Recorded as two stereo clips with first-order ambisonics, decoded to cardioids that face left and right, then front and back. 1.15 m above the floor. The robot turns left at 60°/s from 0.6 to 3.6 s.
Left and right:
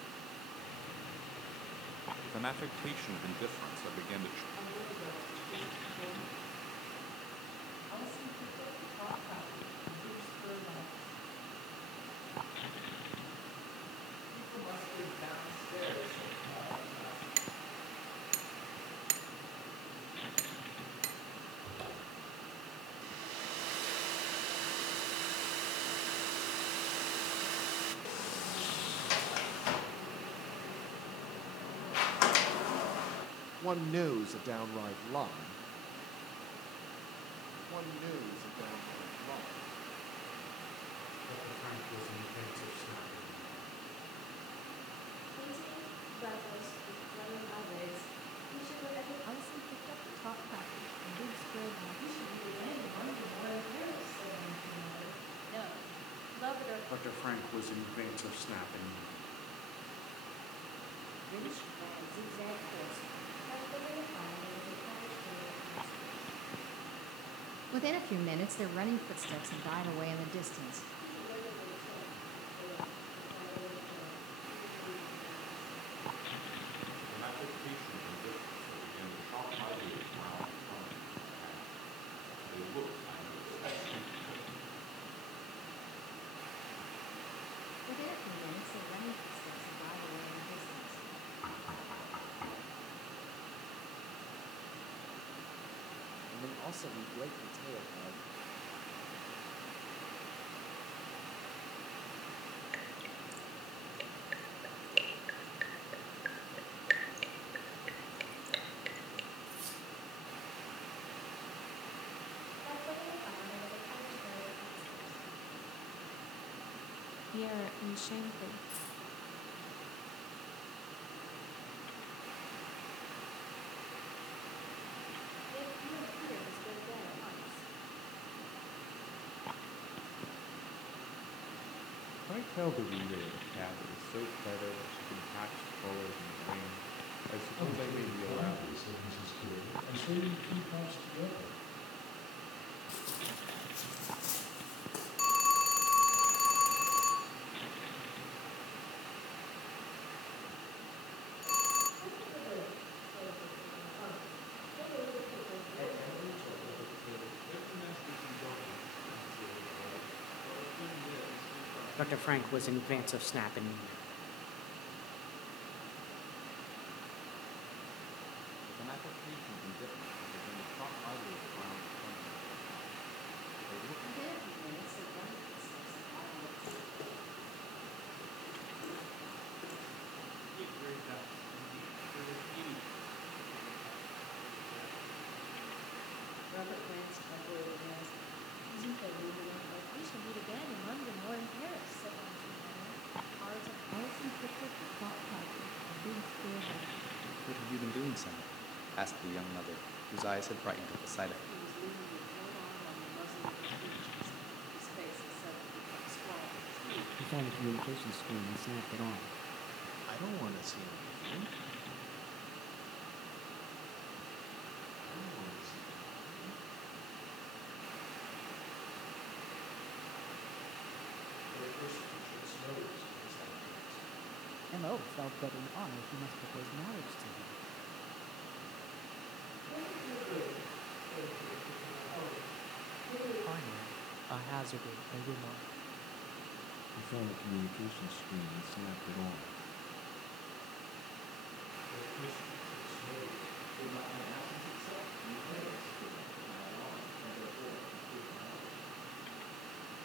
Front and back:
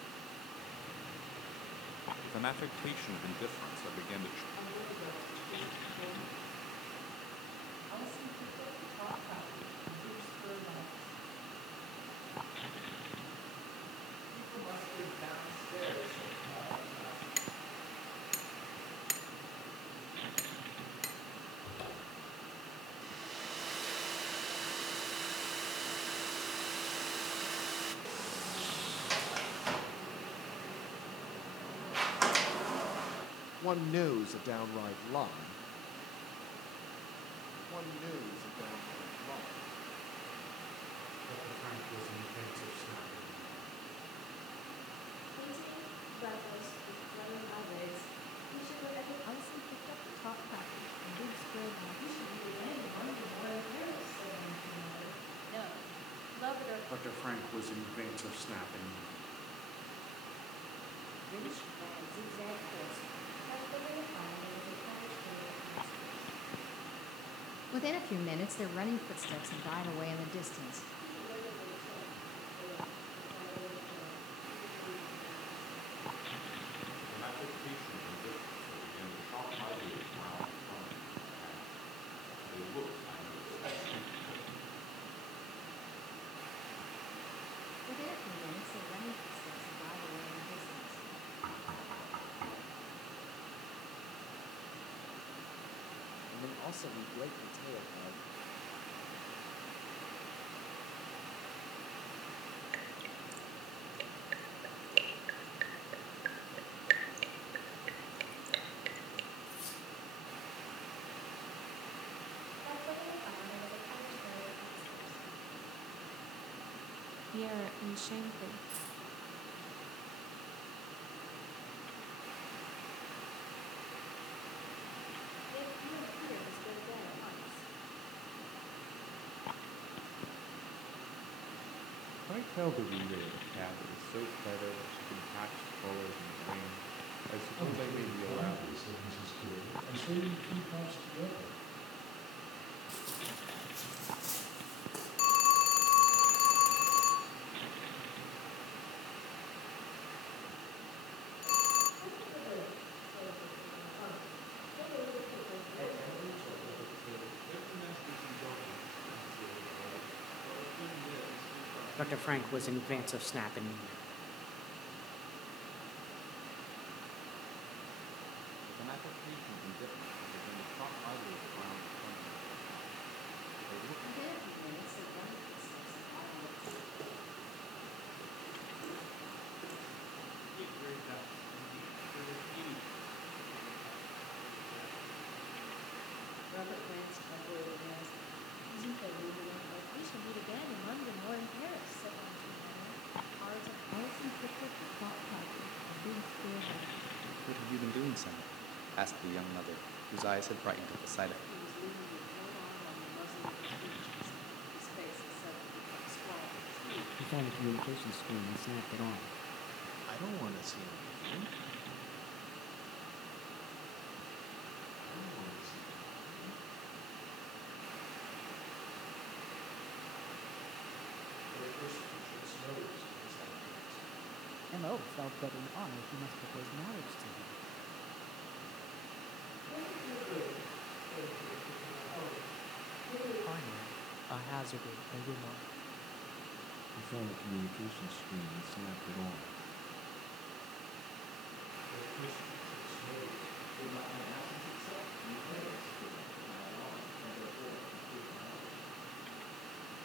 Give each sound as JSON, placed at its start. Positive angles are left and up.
{"t": 2.2, "sound": "a man speaking", "azimuth_deg": 15, "distance_m": 0.7}
{"t": 4.6, "sound": "a woman speaking", "azimuth_deg": -5, "distance_m": 4.5}
{"t": 7.9, "sound": "a woman speaking", "azimuth_deg": 155, "distance_m": 8.0}
{"t": 14.3, "sound": "a woman speaking", "azimuth_deg": 120, "distance_m": 7.5}
{"t": 17.4, "sound": "hammering", "azimuth_deg": -90, "distance_m": 1.1}
{"t": 21.6, "sound": "a cupboard door", "azimuth_deg": -35, "distance_m": 3.5}
{"t": 23.0, "sound": "a hair dryer", "azimuth_deg": -110, "distance_m": 1.1}
{"t": 28.1, "sound": "a sliding door", "azimuth_deg": 100, "distance_m": 1.4}
{"t": 33.6, "sound": "a man speaking", "azimuth_deg": -20, "distance_m": 0.6}
{"t": 37.7, "sound": "a man speaking", "azimuth_deg": -85, "distance_m": 1.8}
{"t": 41.3, "sound": "a man speaking", "azimuth_deg": 130, "distance_m": 5.0}
{"t": 45.4, "sound": "a woman speaking", "azimuth_deg": 15, "distance_m": 3.0}
{"t": 49.2, "sound": "a woman speaking", "azimuth_deg": -30, "distance_m": 1.8}
{"t": 52.0, "sound": "a woman speaking", "azimuth_deg": -40, "distance_m": 10.0}
{"t": 55.5, "sound": "a woman speaking", "azimuth_deg": -140, "distance_m": 2.5}
{"t": 56.9, "sound": "a man speaking", "azimuth_deg": 90, "distance_m": 2.5}
{"t": 61.3, "sound": "a woman speaking", "azimuth_deg": -110, "distance_m": 3.0}
{"t": 63.4, "sound": "a woman speaking", "azimuth_deg": -165, "distance_m": 6.0}
{"t": 67.7, "sound": "a woman speaking", "azimuth_deg": -60, "distance_m": 0.8}
{"t": 71.0, "sound": "a woman speaking", "azimuth_deg": 95, "distance_m": 4.5}
{"t": 77.0, "sound": "a man speaking", "azimuth_deg": -55, "distance_m": 3.0}
{"t": 83.5, "sound": "a sneeze", "azimuth_deg": -130, "distance_m": 5.0}
{"t": 87.9, "sound": "a woman speaking", "azimuth_deg": 85, "distance_m": 1.2}
{"t": 91.4, "sound": "knocking", "azimuth_deg": 175, "distance_m": 9.5}
{"t": 96.3, "sound": "a man speaking", "azimuth_deg": -20, "distance_m": 0.9}
{"t": 102.7, "sound": "dripping", "azimuth_deg": -170, "distance_m": 1.3}
{"t": 109.5, "sound": "keys jangling", "azimuth_deg": -45, "distance_m": 10.0}
{"t": 112.6, "sound": "a woman speaking", "azimuth_deg": -165, "distance_m": 6.5}
{"t": 117.3, "sound": "a woman speaking", "azimuth_deg": 130, "distance_m": 1.0}
{"t": 118.7, "sound": "a dropped coin", "azimuth_deg": 150, "distance_m": 8.0}
{"t": 125.5, "sound": "a woman speaking", "azimuth_deg": -5, "distance_m": 3.0}
{"t": 132.3, "sound": "a man speaking", "azimuth_deg": 140, "distance_m": 0.8}
{"t": 137.6, "sound": "a man speaking", "azimuth_deg": 105, "distance_m": 5.0}
{"t": 142.9, "sound": "running footsteps", "azimuth_deg": 105, "distance_m": 2.5}
{"t": 145.2, "sound": "a phone ringing", "azimuth_deg": 15, "distance_m": 0.7}
{"t": 152.0, "sound": "a woman speaking", "azimuth_deg": -25, "distance_m": 7.0}
{"t": 155.8, "sound": "a man speaking", "azimuth_deg": 110, "distance_m": 7.0}
{"t": 157.4, "sound": "a man speaking", "azimuth_deg": 145, "distance_m": 4.5}
{"t": 162.0, "sound": "a man speaking", "azimuth_deg": 80, "distance_m": 0.9}
{"t": 168.7, "sound": "a man speaking", "azimuth_deg": 165, "distance_m": 1.2}
{"t": 174.1, "sound": "a woman speaking", "azimuth_deg": 0, "distance_m": 3.0}
{"t": 176.6, "sound": "a rattle", "azimuth_deg": 125, "distance_m": 3.5}
{"t": 180.5, "sound": "a man speaking", "azimuth_deg": -45, "distance_m": 3.0}
{"t": 186.5, "sound": "a woman speaking", "azimuth_deg": 50, "distance_m": 2.5}
{"t": 189.9, "sound": "a woman speaking", "azimuth_deg": 5, "distance_m": 1.8}
{"t": 193.9, "sound": "a woman speaking", "azimuth_deg": -25, "distance_m": 1.3}
{"t": 197.5, "sound": "a man speaking", "azimuth_deg": 180, "distance_m": 0.9}
{"t": 201.5, "sound": "a woman speaking", "azimuth_deg": -45, "distance_m": 2.5}
{"t": 207.2, "sound": "a man speaking", "azimuth_deg": -25, "distance_m": 0.8}
{"t": 210.1, "sound": "a man speaking", "azimuth_deg": -130, "distance_m": 1.1}
{"t": 215.0, "sound": "a man speaking", "azimuth_deg": -15, "distance_m": 10.0}
{"t": 221.5, "sound": "a man speaking", "azimuth_deg": 125, "distance_m": 6.5}
{"t": 224.7, "sound": "a man speaking", "azimuth_deg": -130, "distance_m": 0.6}
{"t": 229.7, "sound": "a woman speaking", "azimuth_deg": -75, "distance_m": 7.5}
{"t": 233.5, "sound": "a woman speaking", "azimuth_deg": -60, "distance_m": 0.6}
{"t": 237.0, "sound": "a man speaking", "azimuth_deg": 90, "distance_m": 1.2}
{"t": 241.9, "sound": "a man speaking", "azimuth_deg": 175, "distance_m": 6.5}
{"t": 243.8, "sound": "a man speaking", "azimuth_deg": -40, "distance_m": 10.0}